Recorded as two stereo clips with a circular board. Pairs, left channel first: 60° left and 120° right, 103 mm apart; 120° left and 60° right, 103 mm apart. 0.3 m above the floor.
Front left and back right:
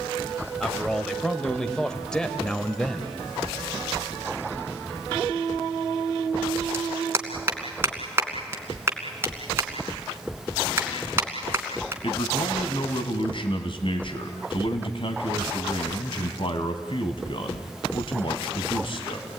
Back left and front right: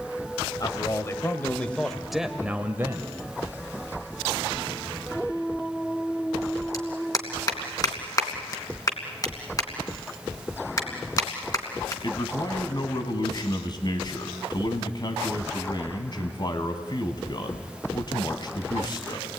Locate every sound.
0.6 s a man speaking: 140° left, 1.8 m; by 3.1 s 20° right, 1.7 m
6.7 s a clap: 175° left, 2.5 m
12.0 s a man speaking: 80° left, 2 m